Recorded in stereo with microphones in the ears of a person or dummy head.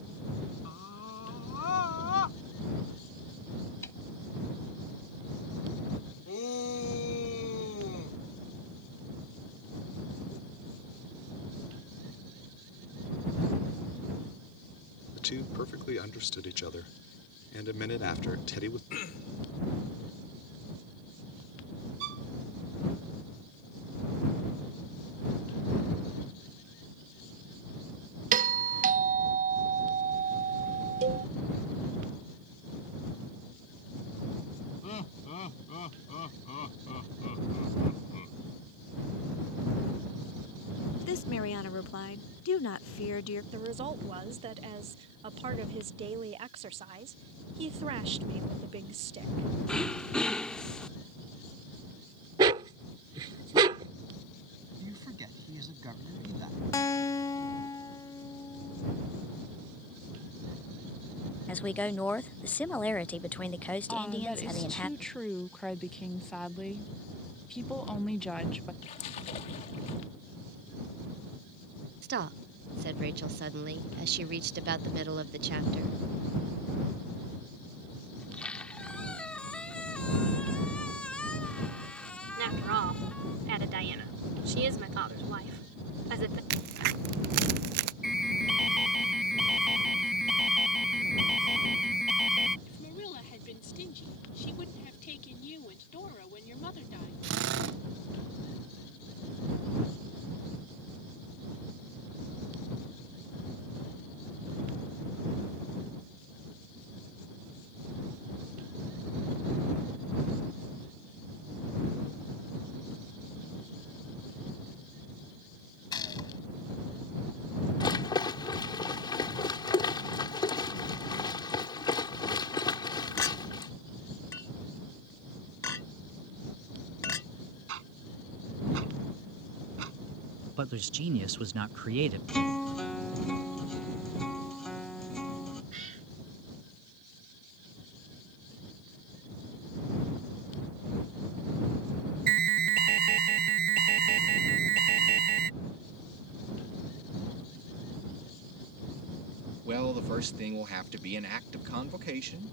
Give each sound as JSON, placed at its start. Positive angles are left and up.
{"t": 0.7, "sound": "a scream", "side_deg": 85}
{"t": 3.8, "sound": "a snare drum", "side_deg": 15}
{"t": 6.2, "sound": "a shout", "side_deg": 80}
{"t": 15.2, "sound": "a man speaking", "side_deg": 65}
{"t": 18.9, "sound": "throat clearing", "side_deg": 55}
{"t": 22.0, "sound": "a violin", "side_deg": -80}
{"t": 28.3, "sound": "a doorbell", "side_deg": -40}
{"t": 31.0, "sound": "a cowbell", "side_deg": -40}
{"t": 34.8, "sound": "laughter", "side_deg": 40}
{"t": 41.0, "sound": "a woman speaking", "side_deg": 80}
{"t": 43.5, "sound": "a woman speaking", "side_deg": -35}
{"t": 49.7, "sound": "throat clearing", "side_deg": 0}
{"t": 52.4, "sound": "a dog barking", "side_deg": -15}
{"t": 54.8, "sound": "a man speaking", "side_deg": -20}
{"t": 56.7, "sound": "a guitar", "side_deg": 20}
{"t": 61.5, "sound": "a woman speaking", "side_deg": 5}
{"t": 63.9, "sound": "a woman speaking", "side_deg": 0}
{"t": 68.8, "sound": "a splash", "side_deg": 40}
{"t": 72.0, "sound": "a woman speaking", "side_deg": -60}
{"t": 78.2, "sound": "a squeak", "side_deg": 5}
{"t": 82.4, "sound": "a woman speaking", "side_deg": -65}
{"t": 86.5, "sound": "a crack", "side_deg": -60}
{"t": 88.0, "sound": "an alarm", "side_deg": 0}
{"t": 92.7, "sound": "a woman speaking", "side_deg": 45}
{"t": 97.2, "sound": "a drill", "side_deg": -70}
{"t": 115.9, "sound": "a gunshot", "side_deg": 20}
{"t": 117.8, "sound": "a rattle", "side_deg": 25}
{"t": 123.2, "sound": "a clink", "side_deg": 15}
{"t": 127.7, "sound": "ticking", "side_deg": -80}
{"t": 130.6, "sound": "a man speaking", "side_deg": -85}
{"t": 132.3, "sound": "a guitar", "side_deg": 0}
{"t": 135.7, "sound": "a cat meowing", "side_deg": -45}
{"t": 142.3, "sound": "an alarm", "side_deg": -50}
{"t": 149.7, "sound": "a man speaking", "side_deg": -55}